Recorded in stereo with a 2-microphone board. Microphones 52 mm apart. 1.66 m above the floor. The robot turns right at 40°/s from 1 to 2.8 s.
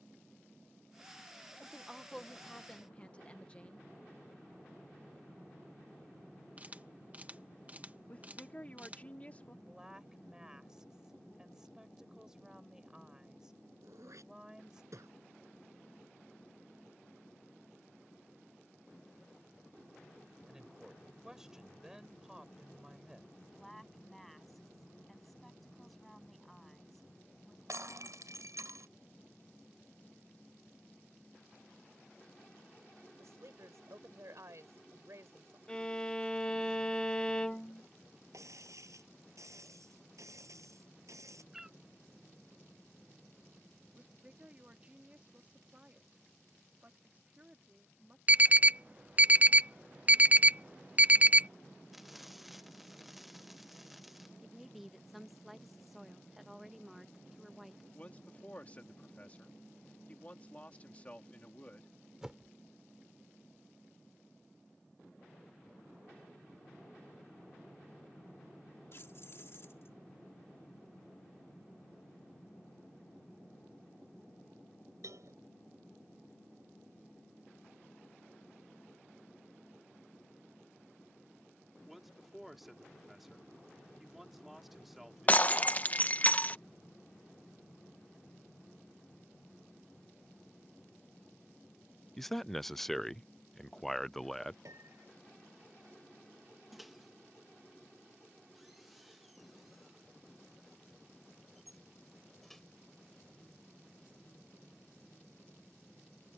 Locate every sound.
1.6 s a woman speaking: 25° right; by 3.9 s 25° left
6.6 s a camera shutter: 30° right (ahead or behind)
8.1 s a woman speaking: 30° left (ahead or behind)
9.7 s a woman speaking: 15° right (ahead or behind)
13.8 s throat clearing: 75° right (ahead or behind)
20.5 s a man speaking: 10° right (ahead or behind)
23.5 s a woman speaking: centre (ahead or behind)
27.7 s breaking glass: 80° right
33.2 s a woman speaking: 75° right (ahead or behind)
35.7 s a violin: 15° left (ahead or behind)
38.3 s breaking glass: 80° right
41.5 s a cat meowing: 10° right (ahead or behind)
44.0 s a woman speaking: 30° right (ahead or behind)
48.3 s an alarm: 30° right (ahead or behind)
51.9 s frying: centre (ahead or behind)
54.4 s a woman speaking: centre (ahead or behind)
57.9 s a man speaking: 30° left (ahead or behind)
62.2 s a whoosh: 10° right (ahead or behind)
68.9 s keys jangling: 60° left (ahead or behind)
75.0 s a cowbell: 80° right
81.8 s a man speaking: 5° right (ahead or behind)
85.3 s breaking glass: 35° left (ahead or behind)
92.2 s a man speaking: 5° left (ahead or behind)
94.7 s a piano: 85° right
96.7 s a microwave: centre (ahead or behind)
102.4 s a microwave: 5° left (ahead or behind)